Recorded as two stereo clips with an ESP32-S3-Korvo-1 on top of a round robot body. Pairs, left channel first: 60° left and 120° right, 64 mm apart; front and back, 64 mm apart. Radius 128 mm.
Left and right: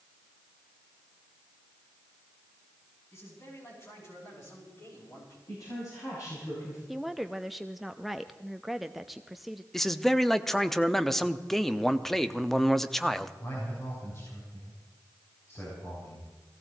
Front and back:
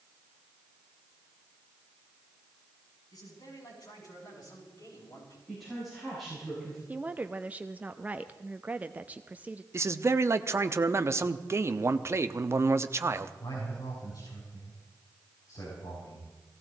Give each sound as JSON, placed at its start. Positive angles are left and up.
{"t": 3.1, "sound": "a man speaking", "azimuth_deg": 15, "distance_m": 8.0}
{"t": 5.5, "sound": "a woman speaking", "azimuth_deg": 90, "distance_m": 7.5}
{"t": 6.9, "sound": "a woman speaking", "azimuth_deg": 155, "distance_m": 0.8}
{"t": 9.7, "sound": "a man speaking", "azimuth_deg": 145, "distance_m": 0.9}
{"t": 13.4, "sound": "a man speaking", "azimuth_deg": 15, "distance_m": 6.5}